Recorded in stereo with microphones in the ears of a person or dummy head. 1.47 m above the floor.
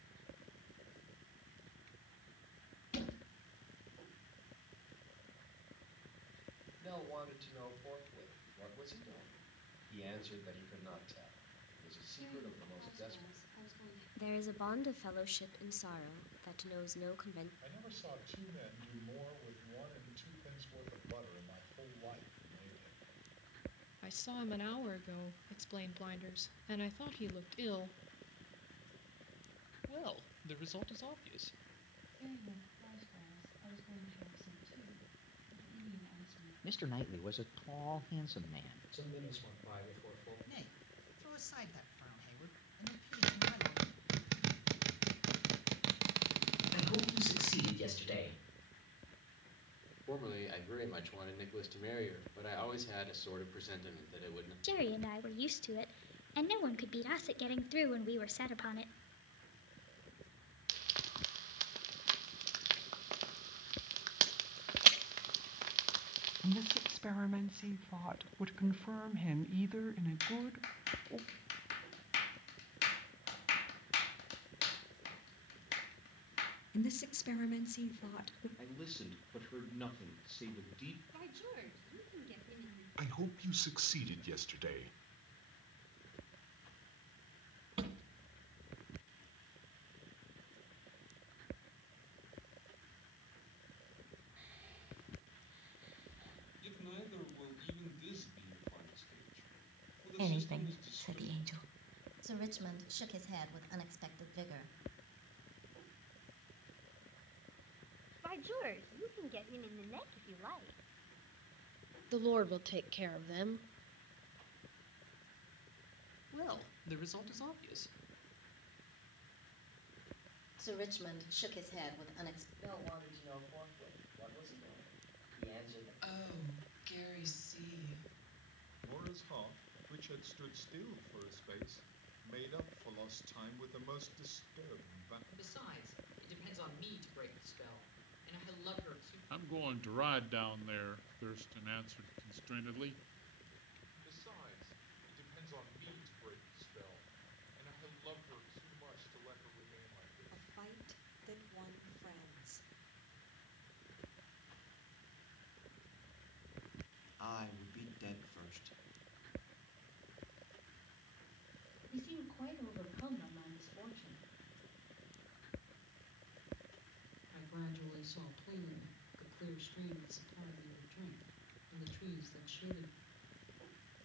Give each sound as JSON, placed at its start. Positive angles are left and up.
{"t": 2.9, "sound": "a thud", "side_deg": 45, "distance_m": 7.0}
{"t": 6.8, "sound": "a man speaking", "side_deg": -5, "distance_m": 9.0}
{"t": 12.2, "sound": "a woman speaking", "side_deg": 60, "distance_m": 4.0}
{"t": 14.2, "sound": "a woman speaking", "side_deg": 75, "distance_m": 0.7}
{"t": 17.6, "sound": "a man speaking", "side_deg": -40, "distance_m": 5.5}
{"t": 24.0, "sound": "a woman speaking", "side_deg": 40, "distance_m": 0.9}
{"t": 29.9, "sound": "a woman speaking", "side_deg": 35, "distance_m": 0.9}
{"t": 32.2, "sound": "a woman speaking", "side_deg": -5, "distance_m": 10.0}
{"t": 36.6, "sound": "a man speaking", "side_deg": 20, "distance_m": 0.5}
{"t": 38.9, "sound": "a man speaking", "side_deg": 40, "distance_m": 5.5}
{"t": 40.5, "sound": "a man speaking", "side_deg": 70, "distance_m": 1.6}
{"t": 42.9, "sound": "a zipper", "side_deg": -60, "distance_m": 0.5}
{"t": 46.7, "sound": "a man speaking", "side_deg": 55, "distance_m": 5.5}
{"t": 50.1, "sound": "a man speaking", "side_deg": 20, "distance_m": 3.5}
{"t": 54.6, "sound": "a woman speaking", "side_deg": 55, "distance_m": 1.0}
{"t": 60.7, "sound": "frying", "side_deg": -45, "distance_m": 1.0}
{"t": 66.4, "sound": "a woman speaking", "side_deg": -5, "distance_m": 0.7}
{"t": 70.2, "sound": "a clap", "side_deg": 55, "distance_m": 3.0}
{"t": 76.7, "sound": "a woman speaking", "side_deg": 50, "distance_m": 1.5}
{"t": 78.6, "sound": "a man speaking", "side_deg": 5, "distance_m": 2.5}
{"t": 81.1, "sound": "a woman speaking", "side_deg": -55, "distance_m": 3.5}
{"t": 83.0, "sound": "a man speaking", "side_deg": -80, "distance_m": 1.3}
{"t": 87.8, "sound": "a thud", "side_deg": -30, "distance_m": 1.9}
{"t": 94.4, "sound": "whispering", "side_deg": -10, "distance_m": 4.0}
{"t": 96.6, "sound": "a man speaking", "side_deg": 35, "distance_m": 6.5}
{"t": 100.2, "sound": "a woman speaking", "side_deg": -55, "distance_m": 1.0}
{"t": 102.2, "sound": "a woman speaking", "side_deg": -70, "distance_m": 1.6}
{"t": 108.2, "sound": "a woman speaking", "side_deg": -10, "distance_m": 0.7}
{"t": 112.1, "sound": "a woman speaking", "side_deg": -45, "distance_m": 0.7}
{"t": 116.3, "sound": "a woman speaking", "side_deg": 85, "distance_m": 1.4}
{"t": 120.6, "sound": "a woman speaking", "side_deg": 15, "distance_m": 4.0}
{"t": 122.6, "sound": "a man speaking", "side_deg": -20, "distance_m": 8.0}
{"t": 126.0, "sound": "a woman speaking", "side_deg": 85, "distance_m": 4.0}
{"t": 128.8, "sound": "a man speaking", "side_deg": -85, "distance_m": 1.8}
{"t": 135.3, "sound": "a man speaking", "side_deg": 75, "distance_m": 5.0}
{"t": 139.3, "sound": "a man speaking", "side_deg": -70, "distance_m": 0.9}
{"t": 143.9, "sound": "a man speaking", "side_deg": -25, "distance_m": 4.5}
{"t": 150.3, "sound": "a woman speaking", "side_deg": -75, "distance_m": 3.0}
{"t": 157.2, "sound": "a man speaking", "side_deg": 80, "distance_m": 1.7}
{"t": 161.9, "sound": "a woman speaking", "side_deg": 15, "distance_m": 7.5}
{"t": 167.3, "sound": "a woman speaking", "side_deg": 80, "distance_m": 4.0}
{"t": 171.9, "sound": "a thud", "side_deg": 35, "distance_m": 6.0}